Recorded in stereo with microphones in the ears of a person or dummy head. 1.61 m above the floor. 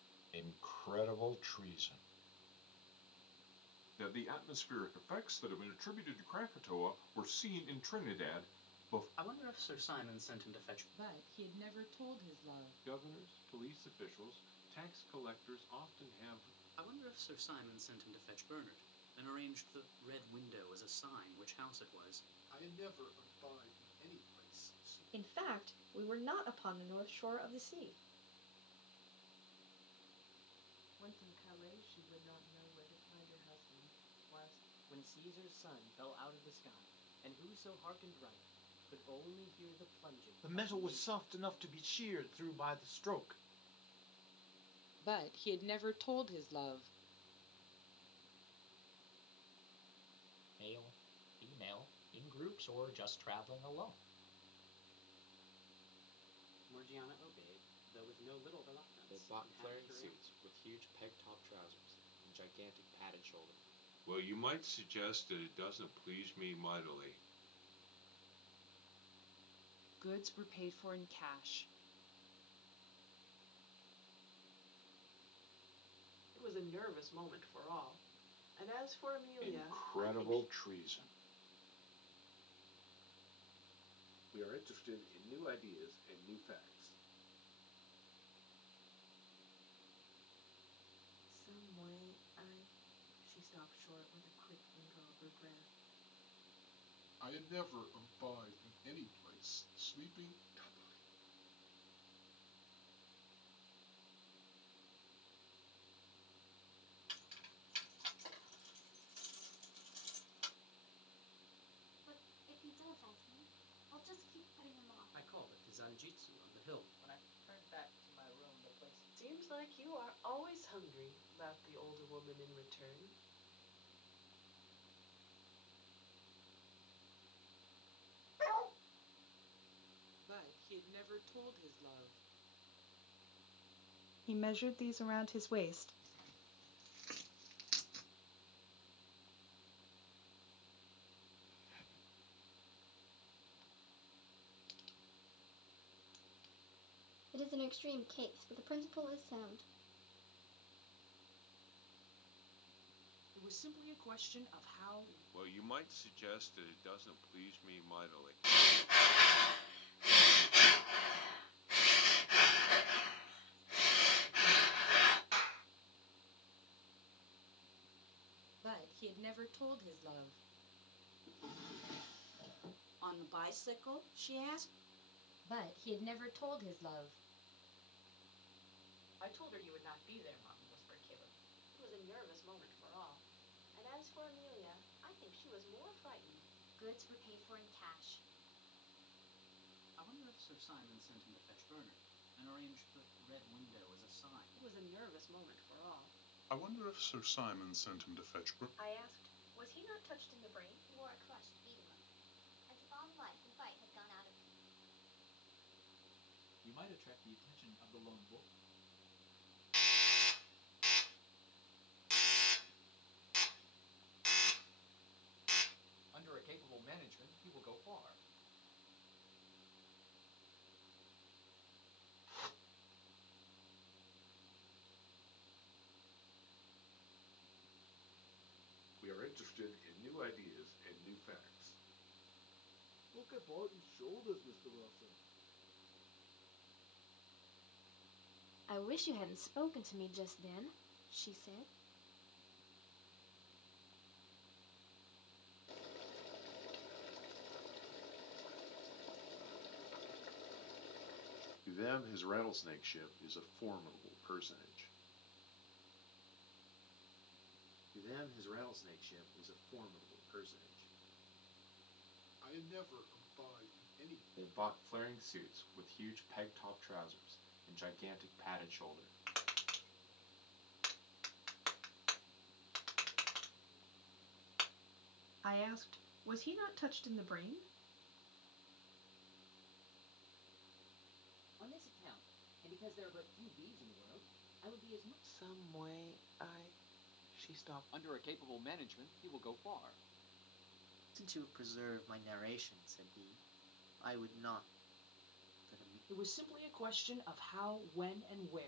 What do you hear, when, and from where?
0.3 s a man speaking: 45° left (ahead or behind), 1.0 m
4.0 s a man speaking: 65° left (ahead or behind), 1.1 m
9.2 s a man speaking: 10° left (ahead or behind), 1.8 m
10.9 s a woman speaking: 60° right (ahead or behind), 0.5 m
12.8 s a man speaking: centre (ahead or behind), 1.1 m
16.8 s a man speaking: 70° right (ahead or behind), 0.8 m
22.5 s a man speaking: 10° left (ahead or behind), 1.9 m
25.1 s a woman speaking: 35° right (ahead or behind), 0.7 m
31.0 s a woman speaking: 25° left (ahead or behind), 3 m
34.9 s a man speaking: 5° left (ahead or behind), 1.1 m
40.4 s a man speaking: 5° right (ahead or behind), 0.6 m
45.0 s a woman speaking: 35° left (ahead or behind), 0.6 m
50.6 s a man speaking: 35° left (ahead or behind), 1.0 m
56.7 s a man speaking: 25° left (ahead or behind), 2 m
59.1 s a man speaking: 35° right (ahead or behind), 0.6 m
64.1 s a man speaking: 55° right (ahead or behind), 1.1 m
70.0 s a woman speaking: 70° left (ahead or behind), 0.5 m
76.3 s a woman speaking: 10° right (ahead or behind), 2 m
79.4 s a man speaking: 15° right (ahead or behind), 1.7 m
84.3 s a man speaking: 25° left (ahead or behind), 2 m
91.3 s a woman speaking: 5° right (ahead or behind), 2 m
97.2 s a man speaking: 20° left (ahead or behind), 2.5 m
100.6 s whispering: 5° left (ahead or behind), 1.5 m
107.1 s keys jangling: 35° right (ahead or behind), 1.6 m
112.1 s a woman speaking: 5° left (ahead or behind), 2.5 m
115.1 s a man speaking: 80° right, 1.1 m
117.0 s a man speaking: 20° left (ahead or behind), 2.5 m
119.2 s a woman speaking: 5° right (ahead or behind), 2.5 m
128.4 s a dog barking: 25° left (ahead or behind), 1.8 m
130.2 s a woman speaking: 75° right (ahead or behind), 0.9 m
134.3 s a woman speaking: 25° left (ahead or behind), 0.6 m
136.0 s tearing paper: 50° right (ahead or behind), 0.6 m
141.4 s a crack: 10° left (ahead or behind), 0.9 m
147.3 s a woman speaking: 30° right (ahead or behind), 1.1 m
153.3 s a woman speaking: 65° right (ahead or behind), 1.0 m
155.3 s a man speaking: 80° left, 0.5 m
158.4 s breathing: 45° left (ahead or behind), 1.2 m
165.3 s a clap: 35° right (ahead or behind), 0.8 m
168.6 s a woman speaking: 65° right (ahead or behind), 1.1 m
171.3 s a drawer: 10° right (ahead or behind), 1.3 m
173.0 s a woman speaking: 75° right (ahead or behind), 0.9 m
175.4 s a woman speaking: 35° left (ahead or behind), 1.9 m
179.2 s a woman speaking: 15° left (ahead or behind), 2.5 m
181.7 s a woman speaking: 5° right (ahead or behind), 2.5 m
186.8 s a woman speaking: 5° right (ahead or behind), 1.8 m
190.0 s a man speaking: 15° right (ahead or behind), 2.5 m
194.6 s a woman speaking: 55° right (ahead or behind), 0.9 m
196.5 s a man speaking: 75° left (ahead or behind), 0.8 m
198.8 s a woman speaking: 10° left (ahead or behind), 2.5 m
200.9 s a woman speaking: 10° right (ahead or behind), 2.5 m
206.6 s a man speaking: 30° left (ahead or behind), 2.0 m
209.7 s a doorbell: centre (ahead or behind), 0.8 m
216.1 s a man speaking: 20° right (ahead or behind), 2.0 m
222.3 s a whoosh: 10° right (ahead or behind), 3 m
229.0 s a man speaking: 10° left (ahead or behind), 2.0 m
233.1 s a man speaking: 25° left (ahead or behind), 2 m
238.7 s a woman speaking: 35° left (ahead or behind), 0.8 m
245.7 s boiling: 50° left (ahead or behind), 0.9 m
251.7 s a man speaking: 25° left (ahead or behind), 0.8 m
257.9 s a man speaking: 20° right (ahead or behind), 2.5 m
262.4 s a man speaking: centre (ahead or behind), 2.5 m
264.4 s a man speaking: 20° right (ahead or behind), 2 m
269.3 s tapping: 5° right (ahead or behind), 1.9 m
275.4 s a woman speaking: 55° right (ahead or behind), 0.6 m
281.6 s a man speaking: 15° right (ahead or behind), 0.9 m
285.2 s a woman speaking: 10° left (ahead or behind), 0.5 m
287.9 s a man speaking: 30° left (ahead or behind), 0.6 m
291.1 s a man speaking: 65° right (ahead or behind), 0.8 m
296.1 s a woman speaking: 25° right (ahead or behind), 1.4 m